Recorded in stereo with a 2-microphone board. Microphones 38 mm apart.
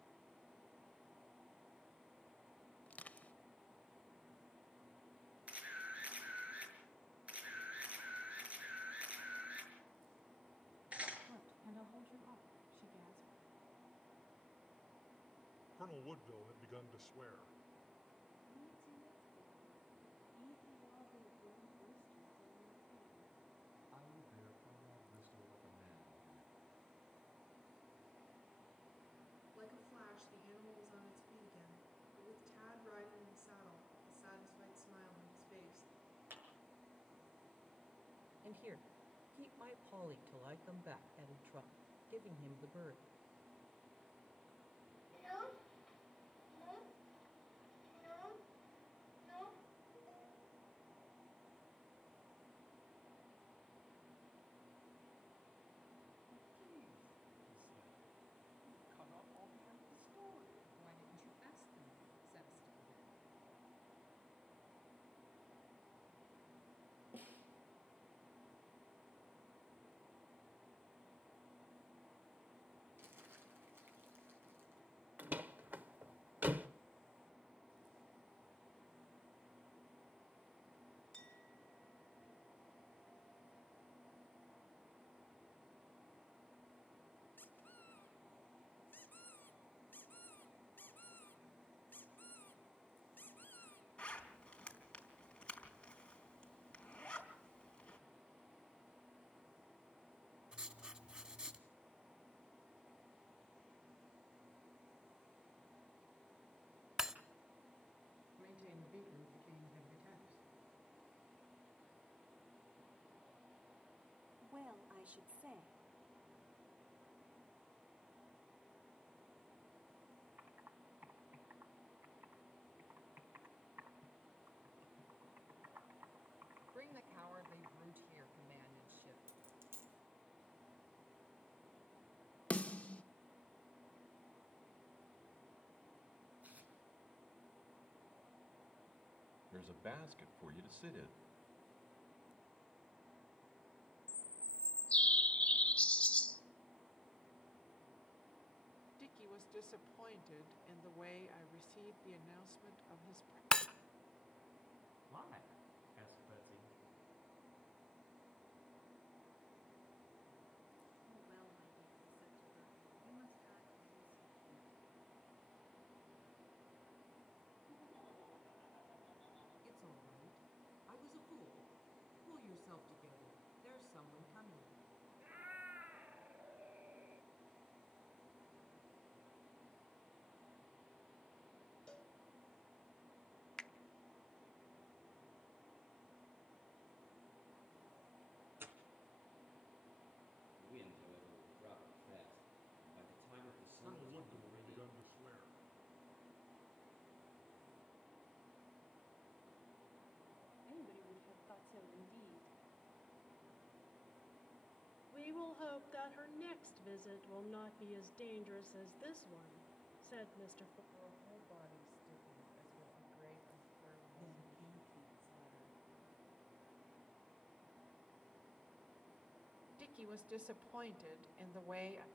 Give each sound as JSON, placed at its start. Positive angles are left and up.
{"t": 2.9, "sound": "crushing", "side_deg": 45, "distance_m": 0.8}
{"t": 5.5, "sound": "a camera shutter", "side_deg": -35, "distance_m": 6.5}
{"t": 11.3, "sound": "a woman speaking", "side_deg": -65, "distance_m": 4.5}
{"t": 15.8, "sound": "a man speaking", "side_deg": 5, "distance_m": 1.2}
{"t": 18.4, "sound": "a woman speaking", "side_deg": 30, "distance_m": 10.0}
{"t": 23.9, "sound": "a man speaking", "side_deg": -45, "distance_m": 4.0}
{"t": 29.6, "sound": "a woman speaking", "side_deg": -15, "distance_m": 6.5}
{"t": 36.3, "sound": "a clap", "side_deg": -70, "distance_m": 6.0}
{"t": 38.4, "sound": "a woman speaking", "side_deg": -60, "distance_m": 1.9}
{"t": 45.1, "sound": "a child speaking", "side_deg": 5, "distance_m": 2.0}
{"t": 49.9, "sound": "a ringtone", "side_deg": 20, "distance_m": 6.0}
{"t": 56.3, "sound": "a man speaking", "side_deg": -40, "distance_m": 3.0}
{"t": 60.8, "sound": "a woman speaking", "side_deg": -15, "distance_m": 7.0}
{"t": 67.1, "sound": "a snare drum", "side_deg": -55, "distance_m": 4.5}
{"t": 73.0, "sound": "crumpling", "side_deg": -75, "distance_m": 5.5}
{"t": 75.2, "sound": "a door slam", "side_deg": -55, "distance_m": 0.9}
{"t": 81.1, "sound": "a clink", "side_deg": 25, "distance_m": 3.5}
{"t": 87.4, "sound": "a squeak", "side_deg": 55, "distance_m": 4.0}
{"t": 94.0, "sound": "a zipper", "side_deg": 30, "distance_m": 4.0}
{"t": 100.5, "sound": "writing", "side_deg": -30, "distance_m": 2.0}
{"t": 107.0, "sound": "breaking glass", "side_deg": -15, "distance_m": 1.5}
{"t": 108.4, "sound": "a man speaking", "side_deg": -30, "distance_m": 9.5}
{"t": 114.4, "sound": "a woman speaking", "side_deg": -40, "distance_m": 1.2}
{"t": 120.4, "sound": "typing on a keyboard", "side_deg": -85, "distance_m": 1.8}
{"t": 126.7, "sound": "a woman speaking", "side_deg": -65, "distance_m": 2.0}
{"t": 129.3, "sound": "a dropped coin", "side_deg": -80, "distance_m": 2.5}
{"t": 132.5, "sound": "a snare drum", "side_deg": 40, "distance_m": 1.3}
{"t": 136.4, "sound": "tearing paper", "side_deg": -45, "distance_m": 5.5}
{"t": 139.5, "sound": "a man speaking", "side_deg": -45, "distance_m": 2.0}
{"t": 144.1, "sound": "a bird", "side_deg": 35, "distance_m": 0.5}
{"t": 149.0, "sound": "a woman speaking", "side_deg": 25, "distance_m": 1.0}
{"t": 153.5, "sound": "breaking glass", "side_deg": 20, "distance_m": 0.6}
{"t": 155.1, "sound": "a man speaking", "side_deg": -50, "distance_m": 5.0}
{"t": 161.1, "sound": "a woman speaking", "side_deg": -45, "distance_m": 6.0}
{"t": 167.7, "sound": "laughter", "side_deg": 5, "distance_m": 6.5}
{"t": 169.6, "sound": "a woman speaking", "side_deg": 5, "distance_m": 5.0}
{"t": 175.2, "sound": "a cat meowing", "side_deg": -45, "distance_m": 1.6}
{"t": 181.9, "sound": "a cowbell", "side_deg": 25, "distance_m": 1.5}
{"t": 183.6, "sound": "a finger snap", "side_deg": 20, "distance_m": 0.5}
{"t": 188.6, "sound": "tearing paper", "side_deg": -80, "distance_m": 2.5}
{"t": 190.6, "sound": "a man speaking", "side_deg": -65, "distance_m": 10.0}
{"t": 193.8, "sound": "a man speaking", "side_deg": -55, "distance_m": 5.5}
{"t": 200.7, "sound": "a woman speaking", "side_deg": 45, "distance_m": 1.9}
{"t": 205.1, "sound": "a woman speaking", "side_deg": 30, "distance_m": 1.6}
{"t": 210.9, "sound": "a woman speaking", "side_deg": -25, "distance_m": 2.5}
{"t": 214.2, "sound": "a woman speaking", "side_deg": -70, "distance_m": 8.0}
{"t": 219.8, "sound": "a woman speaking", "side_deg": -40, "distance_m": 2.0}